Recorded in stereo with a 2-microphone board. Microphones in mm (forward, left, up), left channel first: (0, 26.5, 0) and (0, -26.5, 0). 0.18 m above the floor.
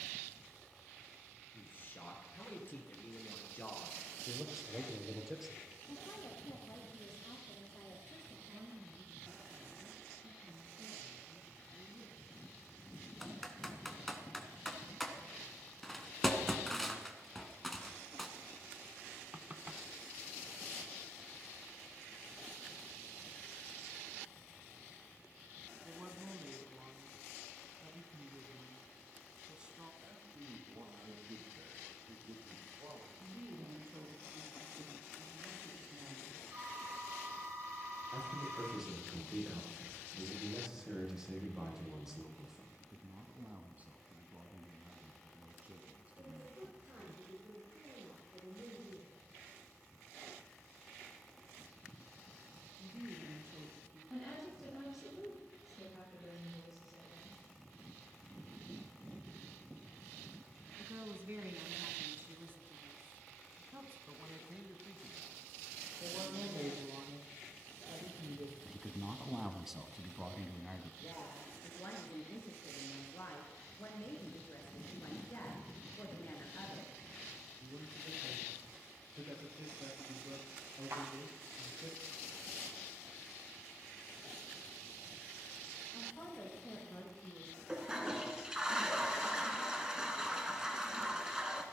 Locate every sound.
1.5 s a man speaking: 40° left (ahead or behind), 3.5 m
4.3 s a man speaking: 5° right (ahead or behind), 3.5 m
5.9 s a woman speaking: 70° left (ahead or behind), 4 m
8.5 s a woman speaking: 80° right, 8.5 m
13.2 s typing on a keyboard: centre (ahead or behind), 1.7 m
19.3 s knocking: 30° right (ahead or behind), 1.1 m
25.8 s a woman speaking: 20° right (ahead or behind), 1.6 m
30.0 s a man speaking: 75° right (ahead or behind), 5 m
33.2 s a woman speaking: 50° right (ahead or behind), 5 m
36.5 s a phone ringing: 75° right (ahead or behind), 5.5 m
38.1 s a man speaking: 10° right (ahead or behind), 6 m
42.7 s a man speaking: 30° right (ahead or behind), 1.1 m
46.2 s a woman speaking: 35° right (ahead or behind), 6.5 m
52.8 s a woman speaking: 50° right (ahead or behind), 3.5 m
54.1 s a woman speaking: 5° right (ahead or behind), 9.5 m
60.8 s a woman speaking: 45° right (ahead or behind), 1.9 m
64.1 s a man speaking: 15° right (ahead or behind), 1.2 m
66.0 s a woman speaking: 75° right (ahead or behind), 4.5 m
68.7 s a man speaking: 10° right (ahead or behind), 1.1 m
71.0 s a woman speaking: 55° left (ahead or behind), 2.5 m
77.6 s a man speaking: 65° right (ahead or behind), 4 m
80.9 s a clap: 70° right (ahead or behind), 3.5 m
85.9 s a woman speaking: 20° left (ahead or behind), 7 m
87.7 s a toilet flushing: 15° right (ahead or behind), 2 m